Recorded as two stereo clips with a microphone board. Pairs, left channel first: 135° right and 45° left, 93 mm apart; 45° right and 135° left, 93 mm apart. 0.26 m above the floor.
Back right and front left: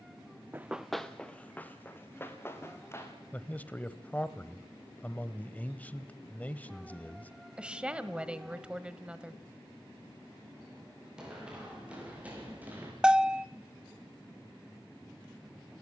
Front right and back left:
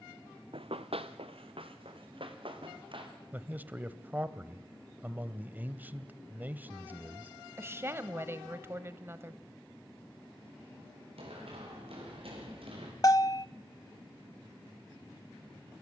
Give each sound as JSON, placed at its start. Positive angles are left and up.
{"t": 0.5, "sound": "running footsteps", "azimuth_deg": 110, "distance_m": 1.0}
{"t": 3.3, "sound": "a man speaking", "azimuth_deg": 175, "distance_m": 1.0}
{"t": 7.6, "sound": "a woman speaking", "azimuth_deg": 110, "distance_m": 1.1}
{"t": 11.2, "sound": "running footsteps", "azimuth_deg": 125, "distance_m": 9.0}
{"t": 13.0, "sound": "a bell", "azimuth_deg": -30, "distance_m": 0.5}